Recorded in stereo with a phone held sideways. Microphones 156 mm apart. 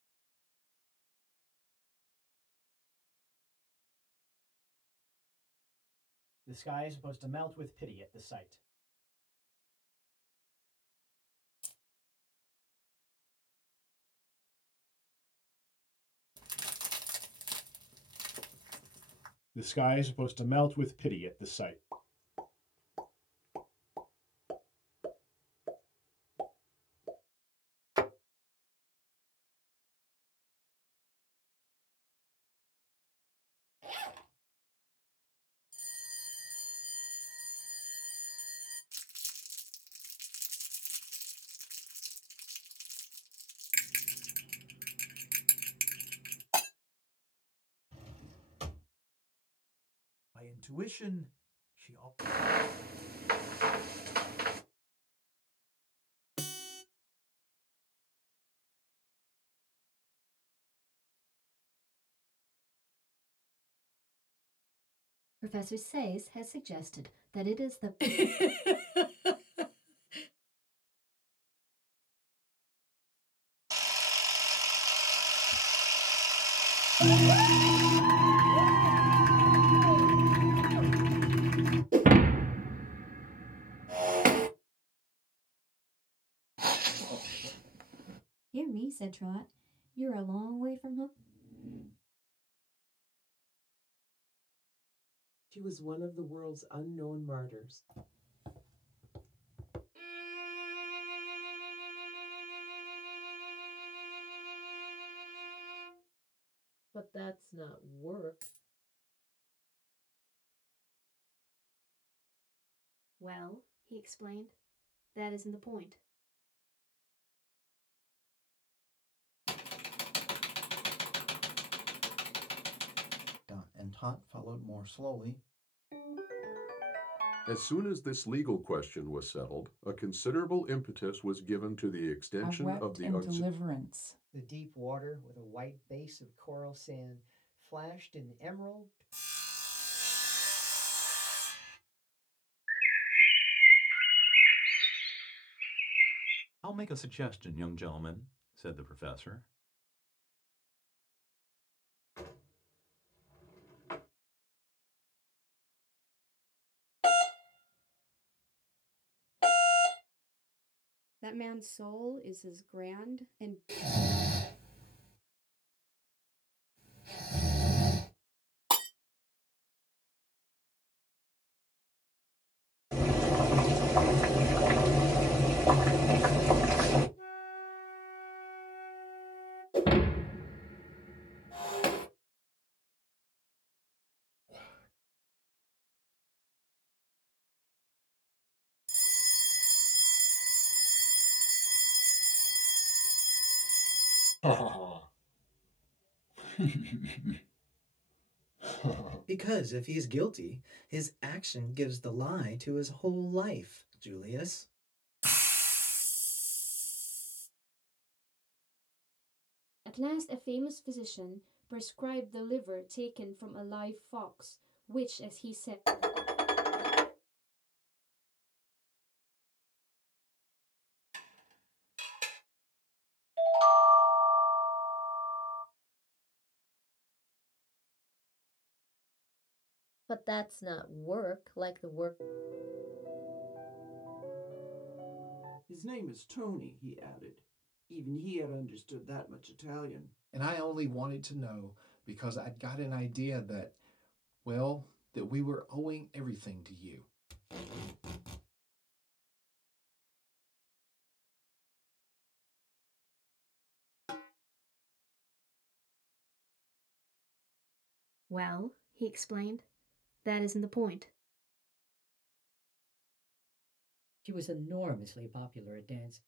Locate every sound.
6.5 s a man speaking: 40° right (ahead or behind), 1.6 m
11.6 s keys jangling: 35° left (ahead or behind), 0.5 m
16.4 s a crack: 25° right (ahead or behind), 1.0 m
19.6 s a man speaking: 45° left (ahead or behind), 0.6 m
21.9 s a pop: 5° right (ahead or behind), 0.9 m
28.0 s a thud: 25° right (ahead or behind), 1.0 m
33.8 s a zipper: 55° right (ahead or behind), 0.7 m
35.7 s a bell: 30° left (ahead or behind), 1.3 m
38.9 s crumpling: 15° right (ahead or behind), 0.9 m
43.7 s a bell: 70° right (ahead or behind), 0.7 m
46.5 s breaking glass: 15° right (ahead or behind), 1.1 m
47.9 s a drawer: 45° right (ahead or behind), 1.5 m
50.4 s a man speaking: 10° right (ahead or behind), 0.9 m
52.2 s a crack: 75° right (ahead or behind), 0.7 m
56.4 s a guitar: centre (ahead or behind), 0.6 m
65.4 s a woman speaking: 80° right, 1.6 m
68.0 s a giggle: 60° left (ahead or behind), 0.6 m
73.7 s a camera shutter: 20° right (ahead or behind), 0.6 m
77.0 s a clap: 75° right (ahead or behind), 1.4 m
81.9 s breaking glass: 60° right (ahead or behind), 0.5 m
86.6 s breathing: 70° right (ahead or behind), 0.5 m
88.5 s a woman speaking: 35° right (ahead or behind), 1.9 m
91.2 s a whoosh: 80° right, 1.4 m
95.5 s a woman speaking: 25° right (ahead or behind), 1.7 m
97.9 s footsteps: 45° right (ahead or behind), 1.5 m; by 99.8 s 5° left (ahead or behind), 1.3 m
100.0 s a violin: 65° right (ahead or behind), 1.2 m
106.9 s a woman speaking: 30° left (ahead or behind), 0.7 m
108.4 s a dropped coin: 60° right (ahead or behind), 1.7 m
113.2 s a woman speaking: 60° right (ahead or behind), 1.0 m
119.5 s typing on a keyboard: 40° left (ahead or behind), 0.9 m
123.5 s a man speaking: 35° right (ahead or behind), 0.9 m
125.9 s a ringtone: 70° right (ahead or behind), 1.5 m
127.5 s a man speaking: 15° left (ahead or behind), 0.7 m
132.4 s a woman speaking: 30° right (ahead or behind), 0.9 m
134.3 s a man speaking: 45° right (ahead or behind), 1.5 m
139.1 s sawing: 15° right (ahead or behind), 1.7 m
142.7 s a bird: 5° left (ahead or behind), 0.9 m
146.6 s a man speaking: 5° left (ahead or behind), 0.6 m
152.2 s a drawer: 20° left (ahead or behind), 0.8 m
157.0 s a doorbell: 35° left (ahead or behind), 0.9 m
161.2 s a woman speaking: 60° right (ahead or behind), 0.5 m
163.7 s snoring: 80° right, 1.6 m
168.7 s breaking glass: 30° right (ahead or behind), 0.9 m
172.9 s boiling: 20° right (ahead or behind), 1.7 m
177.2 s a flute: 50° left (ahead or behind), 0.9 m
179.7 s breaking glass: 35° left (ahead or behind), 0.8 m
184.5 s whispering: 75° right (ahead or behind), 1.6 m
188.9 s a bell: 80° right, 1.3 m
194.4 s laughter: 45° left (ahead or behind), 0.5 m
199.3 s a man speaking: 75° right (ahead or behind), 1.2 m
205.2 s a hiss: 15° right (ahead or behind), 0.6 m
209.8 s a woman speaking: 35° right (ahead or behind), 0.7 m
215.9 s dishes clattering: 35° left (ahead or behind), 1.0 m
221.1 s dishes clattering: 55° right (ahead or behind), 0.8 m
223.4 s a chime: 35° right (ahead or behind), 0.6 m
230.1 s a woman speaking: 25° left (ahead or behind), 0.5 m
232.2 s a piano: 35° right (ahead or behind), 0.9 m
235.7 s a woman speaking: 40° right (ahead or behind), 1.4 m
240.3 s a man speaking: 30° right (ahead or behind), 1.2 m
247.3 s tape being pulled: 25° left (ahead or behind), 1.0 m
254.1 s a snare drum: 25° left (ahead or behind), 1.2 m
258.3 s a woman speaking: 75° right (ahead or behind), 0.6 m
264.2 s a man speaking: 60° right (ahead or behind), 0.9 m